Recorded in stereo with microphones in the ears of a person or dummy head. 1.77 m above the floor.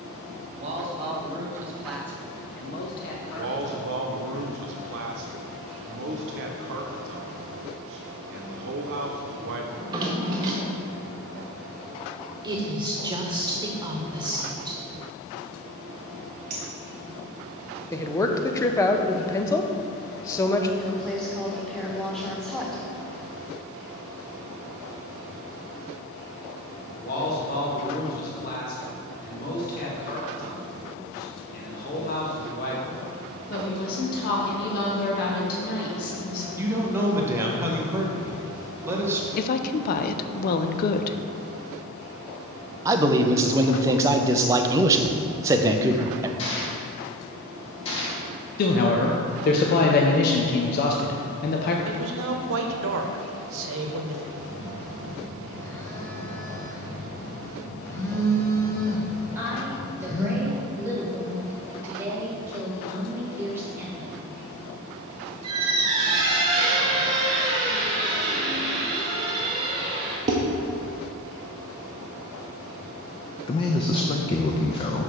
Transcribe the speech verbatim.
Walls above the room was plastic, and most had carpet. Walls above the rooms was plastic, and most had carpet on them, and the whole house was white. It is just the opposite. They had worked the trip out with a pencil, so much of a place called the Père Blanchard's hut. Walls above the rooms was plastic, and most had carpet on them, and the whole house was white. But we mustn't talk any longer about it tonight, Susan. You don't know, Madame, how you hurt me. Let us... If I can buy it, well and good. I believe Missus Wickham thinks I dislike Englishmen, said Vancouver. Soon, however, their supply of ammunition became exhausted, and the pirate it was now quite dark, save for the I'm the brave little woman who today killed the only fierce enemy. The man is a striking-looking fellow.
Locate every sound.
0.5 s a man speaking: 40° right (ahead or behind), 1.9 m; by 4.2 s 70° left (ahead or behind), 2 m
3.3 s a man speaking: 50° right (ahead or behind), 0.9 m
9.8 s a drawer: 25° right (ahead or behind), 1.0 m
12.4 s a woman speaking: 20° right (ahead or behind), 0.9 m
16.5 s a clink: 25° right (ahead or behind), 1.0 m
17.9 s a woman speaking: 20° left (ahead or behind), 0.6 m
20.8 s a woman speaking: centre (ahead or behind), 1.1 m
26.9 s a man speaking: 50° left (ahead or behind), 2 m
33.5 s a woman speaking: 55° left (ahead or behind), 1.4 m
36.6 s a man speaking: 15° right (ahead or behind), 1.0 m
39.4 s a woman speaking: 50° left (ahead or behind), 0.5 m
42.9 s a man speaking: 20° right (ahead or behind), 0.6 m
46.4 s a gunshot: 30° left (ahead or behind), 2 m
48.6 s a man speaking: 50° left (ahead or behind), 0.6 m
51.9 s a man speaking: 70° right (ahead or behind), 0.9 m
54.4 s a phone buzzing: 10° left (ahead or behind), 0.7 m
59.4 s a woman speaking: 10° right (ahead or behind), 2.5 m
65.4 s a squeak: 25° right (ahead or behind), 1.2 m
70.3 s dishes clattering: 30° right (ahead or behind), 0.8 m
73.5 s a man speaking: 25° left (ahead or behind), 0.6 m